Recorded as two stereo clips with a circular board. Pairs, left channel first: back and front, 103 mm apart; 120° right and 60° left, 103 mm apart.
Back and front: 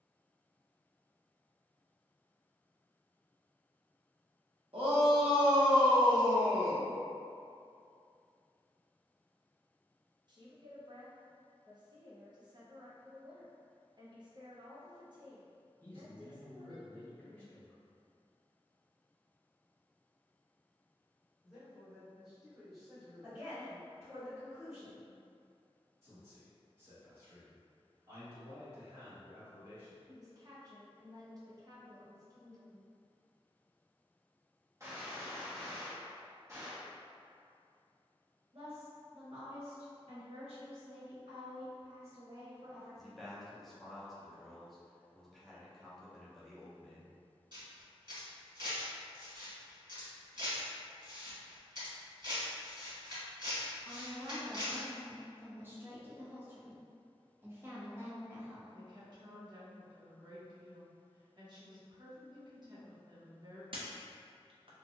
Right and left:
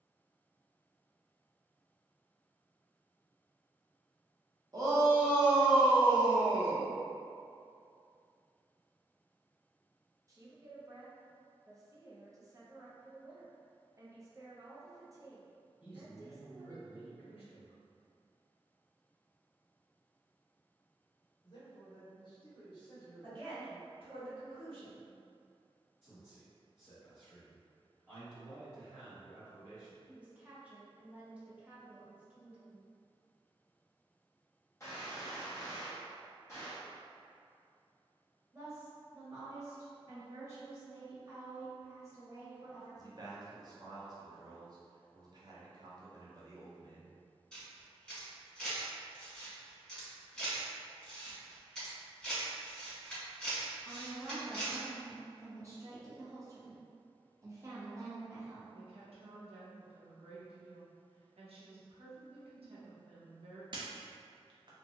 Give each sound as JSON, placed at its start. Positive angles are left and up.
{"t": 4.7, "sound": "a shout", "azimuth_deg": 10, "distance_m": 0.7}
{"t": 10.3, "sound": "a woman speaking", "azimuth_deg": 15, "distance_m": 0.7}
{"t": 15.8, "sound": "a man speaking", "azimuth_deg": -110, "distance_m": 1.5}
{"t": 21.4, "sound": "a man speaking", "azimuth_deg": -90, "distance_m": 1.3}
{"t": 23.2, "sound": "a woman speaking", "azimuth_deg": 65, "distance_m": 0.9}
{"t": 26.0, "sound": "a man speaking", "azimuth_deg": -55, "distance_m": 1.5}
{"t": 30.1, "sound": "a woman speaking", "azimuth_deg": -10, "distance_m": 0.7}
{"t": 34.8, "sound": "a gunshot", "azimuth_deg": -60, "distance_m": 1.1}
{"t": 38.5, "sound": "a woman speaking", "azimuth_deg": 0, "distance_m": 1.1}
{"t": 43.0, "sound": "a man speaking", "azimuth_deg": 90, "distance_m": 0.7}
{"t": 47.5, "sound": "a camera shutter", "azimuth_deg": -40, "distance_m": 1.8}
{"t": 53.9, "sound": "a woman speaking", "azimuth_deg": 45, "distance_m": 0.7}
{"t": 58.8, "sound": "a woman speaking", "azimuth_deg": 45, "distance_m": 0.9}
{"t": 63.7, "sound": "a camera shutter", "azimuth_deg": 25, "distance_m": 0.5}